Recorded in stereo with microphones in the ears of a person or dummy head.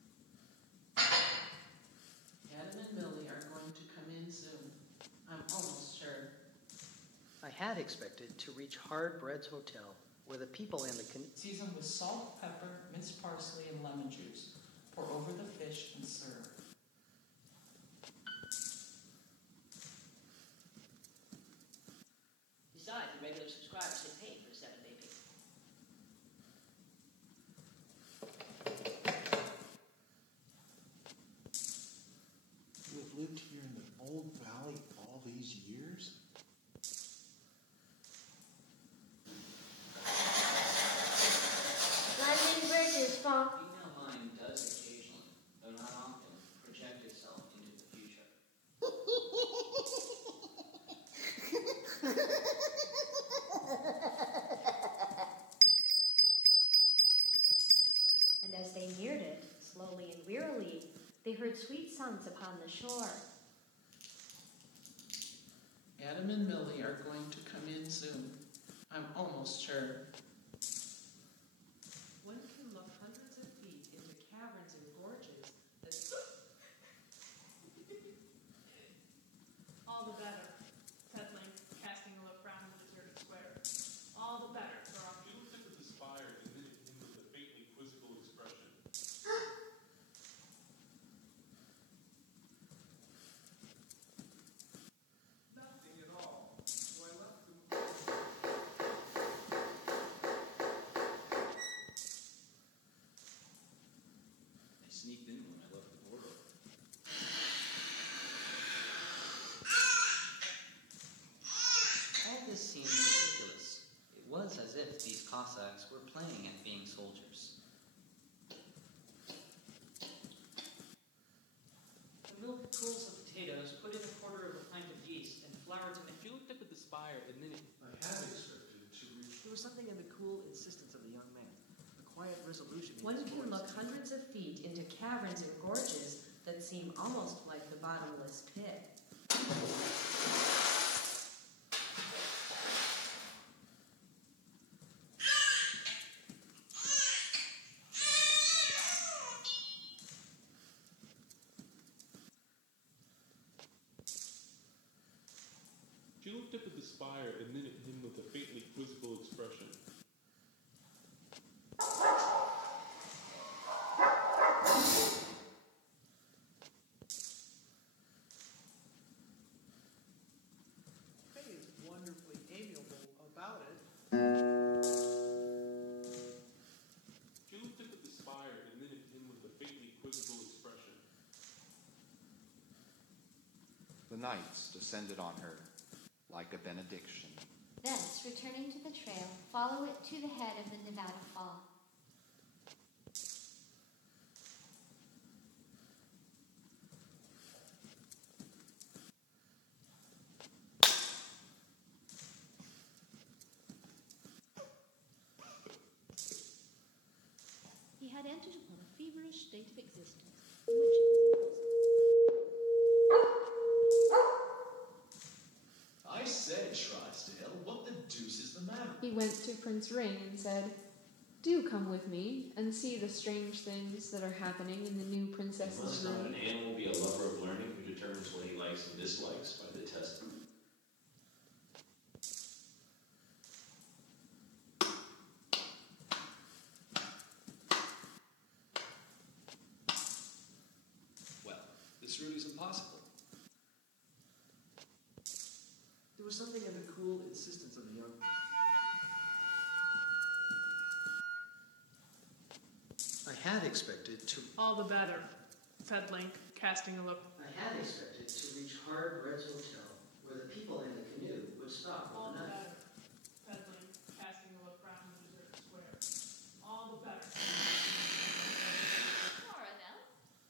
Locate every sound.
1.0 s dishes clattering: 65° right (ahead or behind), 2 m
2.5 s a woman speaking: 65° right (ahead or behind), 4.5 m
7.4 s a man speaking: centre (ahead or behind), 0.5 m
11.4 s a woman speaking: 45° left (ahead or behind), 2.0 m
18.3 s a piano: centre (ahead or behind), 1.0 m
22.7 s a man speaking: 30° right (ahead or behind), 3 m
28.2 s typing on a keyboard: 10° right (ahead or behind), 0.8 m
32.9 s a man speaking: 25° right (ahead or behind), 0.7 m
39.2 s writing: 75° right (ahead or behind), 4.5 m
42.2 s singing: 15° left (ahead or behind), 1.0 m
43.5 s a man speaking: 45° right (ahead or behind), 4.5 m
48.8 s laughter: 20° right (ahead or behind), 0.8 m
55.6 s a bell: 55° right (ahead or behind), 0.7 m
58.4 s a woman speaking: 5° right (ahead or behind), 1.1 m
63.9 s a crack: 40° right (ahead or behind), 0.9 m
66.0 s a woman speaking: 55° left (ahead or behind), 1.5 m
72.2 s a woman speaking: 75° right (ahead or behind), 1.1 m
76.1 s a giggle: 15° right (ahead or behind), 2 m
79.9 s a woman speaking: 55° right (ahead or behind), 1.8 m
85.2 s a man speaking: 70° right (ahead or behind), 4 m
89.2 s a gasp: 60° right (ahead or behind), 2.5 m
95.5 s a woman speaking: 70° right (ahead or behind), 2.0 m
97.7 s dripping: 20° right (ahead or behind), 3.5 m
101.5 s a squeak: 70° right (ahead or behind), 3 m
104.8 s a man speaking: 55° left (ahead or behind), 1.5 m
107.0 s a squeak: 80° right, 4.5 m
109.6 s a baby crying: 65° right (ahead or behind), 2 m
112.2 s a man speaking: 70° right (ahead or behind), 1.1 m
118.5 s ticking: 25° right (ahead or behind), 1.3 m
122.3 s a man speaking: 55° right (ahead or behind), 2 m
126.2 s a man speaking: 40° left (ahead or behind), 0.6 m
127.8 s a man speaking: 75° right (ahead or behind), 2 m
129.4 s a man speaking: 85° right, 0.8 m
133.0 s a woman speaking: 75° right (ahead or behind), 1.1 m
139.3 s a splash: 65° left (ahead or behind), 1.6 m
141.7 s a splash: 55° right (ahead or behind), 2.5 m
145.2 s a baby crying: 80° right, 2.5 m
149.4 s a bell: centre (ahead or behind), 0.5 m
156.2 s a man speaking: 40° right (ahead or behind), 0.6 m
161.8 s a dog barking: 40° right (ahead or behind), 1.2 m
164.6 s a zipper: 55° right (ahead or behind), 2.5 m
171.3 s a woman speaking: centre (ahead or behind), 1.4 m
174.1 s a guitar: 60° left (ahead or behind), 1.4 m
177.5 s a man speaking: 20° left (ahead or behind), 1.7 m
184.1 s a man speaking: 10° right (ahead or behind), 0.5 m
187.8 s a woman speaking: 15° left (ahead or behind), 1.3 m
197.5 s a whoosh: 50° right (ahead or behind), 2.5 m
200.8 s breaking glass: centre (ahead or behind), 0.8 m
202.6 s a pop: 35° right (ahead or behind), 0.7 m
208.0 s a woman speaking: 35° right (ahead or behind), 0.5 m
210.7 s an alarm: 5° right (ahead or behind), 0.5 m
213.1 s a dog barking: 45° right (ahead or behind), 1.6 m
216.0 s a man speaking: 40° right (ahead or behind), 3.5 m
219.0 s a woman speaking: 20° left (ahead or behind), 0.6 m
225.6 s a man speaking: 65° right (ahead or behind), 4 m
230.2 s knocking: 40° right (ahead or behind), 3.5 m
234.8 s a clap: 30° left (ahead or behind), 0.7 m
241.4 s a man speaking: 50° left (ahead or behind), 1.2 m
246.2 s a man speaking: 80° right, 1.5 m
248.2 s a flute: 40° right (ahead or behind), 0.8 m
253.3 s a man speaking: 60° left (ahead or behind), 0.9 m
254.6 s a woman speaking: 65° right (ahead or behind), 0.7 m
257.4 s a man speaking: 75° right (ahead or behind), 3.5 m
262.1 s a woman speaking: 30° right (ahead or behind), 3.5 m
267.3 s a squeak: 40° right (ahead or behind), 0.8 m
269.4 s a woman speaking: centre (ahead or behind), 1.2 m